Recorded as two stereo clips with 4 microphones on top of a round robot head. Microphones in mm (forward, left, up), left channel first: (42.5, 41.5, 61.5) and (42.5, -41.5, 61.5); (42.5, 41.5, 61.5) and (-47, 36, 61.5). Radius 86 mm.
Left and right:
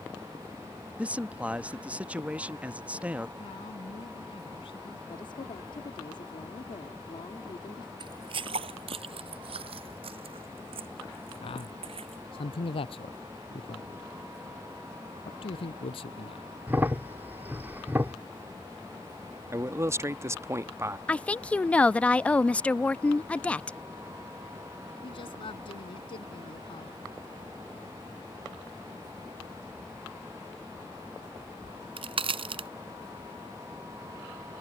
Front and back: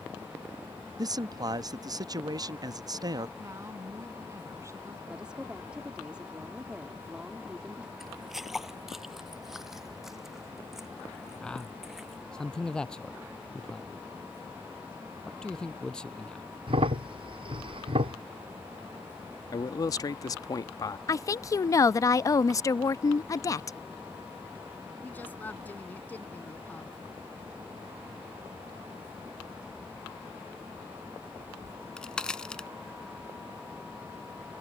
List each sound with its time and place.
1.0 s a man speaking: 160° right
3.4 s a woman speaking: 125° left
5.1 s a woman speaking: 105° left
8.0 s footsteps: 90° right
11.4 s a man speaking: 85° left
16.7 s a crack: 160° right
19.5 s a man speaking: 40° right
21.1 s a woman speaking: 25° left
25.0 s a woman speaking: 75° left
31.6 s a crack: 80° right